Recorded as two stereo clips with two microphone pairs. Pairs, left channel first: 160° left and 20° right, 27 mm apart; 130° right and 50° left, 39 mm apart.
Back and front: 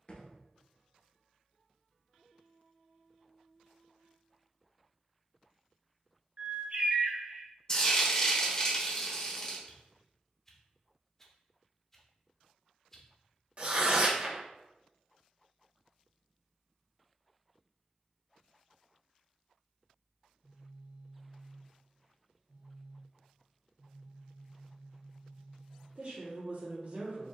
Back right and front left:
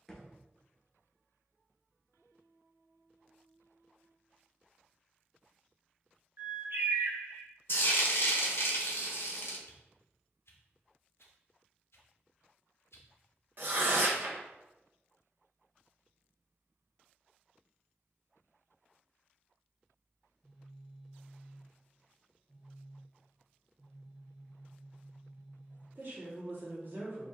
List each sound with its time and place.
0.1 s a thud: 150° left, 1.3 m
6.4 s a bird: 20° left, 0.6 m
7.7 s frying: 135° right, 0.9 m
9.7 s a whoosh: 125° right, 0.8 m
13.6 s tearing paper: 20° left, 1.0 m
20.2 s a phone buzzing: 40° right, 1.5 m
25.9 s a woman speaking: 15° left, 1.6 m